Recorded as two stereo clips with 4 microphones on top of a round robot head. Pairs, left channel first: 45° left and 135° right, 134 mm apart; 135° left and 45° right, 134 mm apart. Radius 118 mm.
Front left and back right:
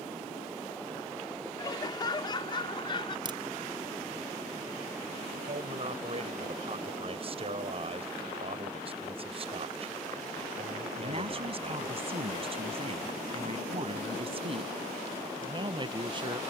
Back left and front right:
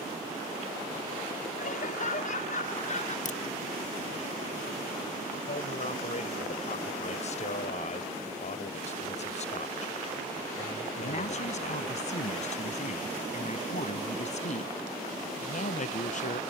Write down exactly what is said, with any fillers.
Holding and operating are pocket life sterilized, bottled expensive scotch. The master has called the singers to his aid and recorded with his speed. Now, my dear sir,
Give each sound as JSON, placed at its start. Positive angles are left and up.
{"t": 1.6, "sound": "laughter", "azimuth_deg": 105}
{"t": 3.2, "sound": "a crack", "azimuth_deg": 165}
{"t": 5.5, "sound": "a man speaking", "azimuth_deg": 175}
{"t": 11.0, "sound": "a woman speaking", "azimuth_deg": 175}
{"t": 15.4, "sound": "a man speaking", "azimuth_deg": 165}